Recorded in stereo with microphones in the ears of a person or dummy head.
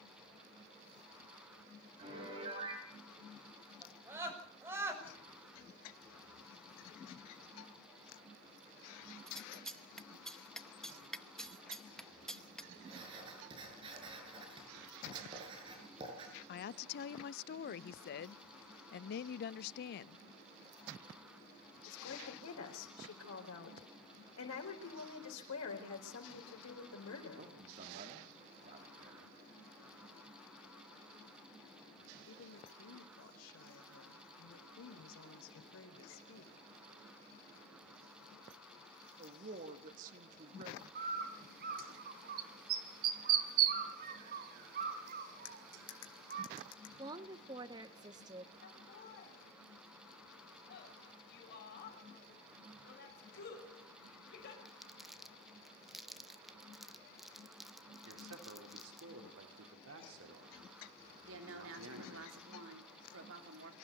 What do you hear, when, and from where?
2.0 s a piano: 25° right (ahead or behind), 9.5 m
3.8 s a scream: 10° right (ahead or behind), 6 m
9.3 s scissors: 10° left (ahead or behind), 0.7 m
12.9 s writing: 25° right (ahead or behind), 8 m
16.5 s a woman speaking: 65° left (ahead or behind), 0.7 m
21.9 s a woman speaking: 75° left (ahead or behind), 5 m
27.4 s a man speaking: 40° right (ahead or behind), 3 m
32.3 s a woman speaking: 90° left, 3.5 m
39.2 s a woman speaking: 40° right (ahead or behind), 2 m
41.0 s a bird: 45° right (ahead or behind), 3.5 m
45.5 s cutlery clinking: 55° left (ahead or behind), 3 m
47.0 s a woman speaking: 20° right (ahead or behind), 1.0 m
48.6 s laughter: 65° left (ahead or behind), 5.5 m
54.6 s crumpling: centre (ahead or behind), 1.2 m
58.0 s a man speaking: 80° right, 3 m
61.3 s a woman speaking: 70° right (ahead or behind), 3.5 m